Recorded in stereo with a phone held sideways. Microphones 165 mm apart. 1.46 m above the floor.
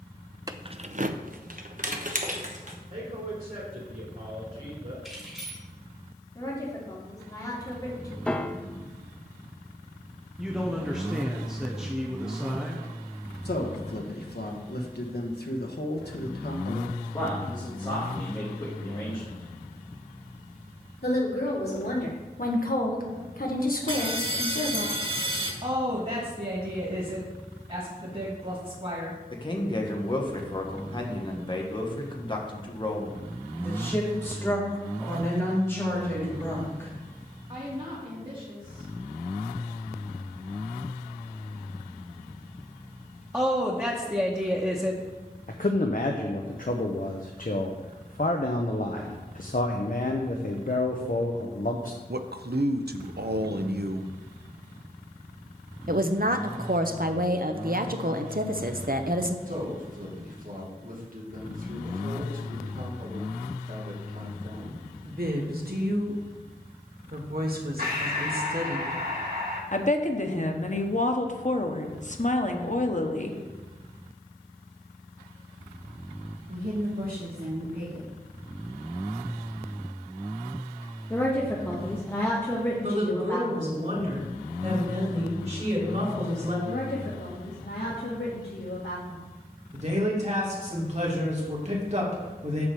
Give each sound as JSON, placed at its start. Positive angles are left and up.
{"t": 0.5, "sound": "keys jangling", "side_deg": -20, "distance_m": 0.5}
{"t": 2.9, "sound": "a man speaking", "side_deg": -55, "distance_m": 3.0}
{"t": 5.0, "sound": "keys jangling", "side_deg": 0, "distance_m": 3.0}
{"t": 6.3, "sound": "a woman speaking", "side_deg": 20, "distance_m": 3.0}
{"t": 8.3, "sound": "a piano", "side_deg": 5, "distance_m": 0.6}
{"t": 10.4, "sound": "a man speaking", "side_deg": -5, "distance_m": 0.9}
{"t": 13.4, "sound": "a man speaking", "side_deg": 75, "distance_m": 1.2}
{"t": 17.1, "sound": "a man speaking", "side_deg": 25, "distance_m": 2.0}
{"t": 21.0, "sound": "a woman speaking", "side_deg": 80, "distance_m": 3.5}
{"t": 22.4, "sound": "a woman speaking", "side_deg": 60, "distance_m": 1.5}
{"t": 23.9, "sound": "a bell", "side_deg": -35, "distance_m": 1.3}
{"t": 25.6, "sound": "a woman speaking", "side_deg": -40, "distance_m": 1.6}
{"t": 29.3, "sound": "a man speaking", "side_deg": 30, "distance_m": 1.4}
{"t": 33.6, "sound": "a woman speaking", "side_deg": 15, "distance_m": 3.5}
{"t": 37.5, "sound": "a woman speaking", "side_deg": -30, "distance_m": 2.5}
{"t": 43.3, "sound": "a woman speaking", "side_deg": -10, "distance_m": 0.8}
{"t": 45.5, "sound": "a man speaking", "side_deg": 55, "distance_m": 0.7}
{"t": 52.1, "sound": "a man speaking", "side_deg": -75, "distance_m": 0.6}
{"t": 55.9, "sound": "a woman speaking", "side_deg": -65, "distance_m": 0.7}
{"t": 59.5, "sound": "a man speaking", "side_deg": -60, "distance_m": 2.0}
{"t": 65.0, "sound": "a woman speaking", "side_deg": -70, "distance_m": 1.6}
{"t": 67.8, "sound": "breathing", "side_deg": -65, "distance_m": 2.5}
{"t": 69.7, "sound": "a woman speaking", "side_deg": 50, "distance_m": 0.9}
{"t": 76.5, "sound": "a woman speaking", "side_deg": -60, "distance_m": 1.5}
{"t": 81.1, "sound": "a woman speaking", "side_deg": 15, "distance_m": 1.3}
{"t": 82.8, "sound": "a woman speaking", "side_deg": -45, "distance_m": 4.0}
{"t": 86.7, "sound": "a woman speaking", "side_deg": 85, "distance_m": 1.8}
{"t": 89.7, "sound": "a man speaking", "side_deg": -45, "distance_m": 2.5}